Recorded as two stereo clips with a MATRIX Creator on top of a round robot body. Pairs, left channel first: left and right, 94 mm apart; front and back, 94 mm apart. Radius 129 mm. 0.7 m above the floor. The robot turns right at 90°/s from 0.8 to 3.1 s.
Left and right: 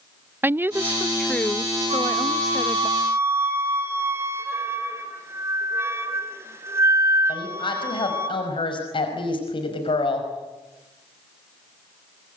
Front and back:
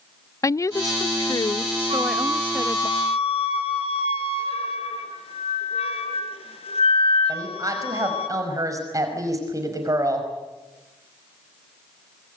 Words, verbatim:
I knew this was true, so I only said it. You ought to have Elmhurst at least, pleaded the girl.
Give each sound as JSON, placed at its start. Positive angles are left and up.
{"t": 0.4, "sound": "a woman speaking", "azimuth_deg": -35, "distance_m": 0.5}
{"t": 1.9, "sound": "a flute", "azimuth_deg": -135, "distance_m": 1.8}
{"t": 7.3, "sound": "a woman speaking", "azimuth_deg": 125, "distance_m": 5.0}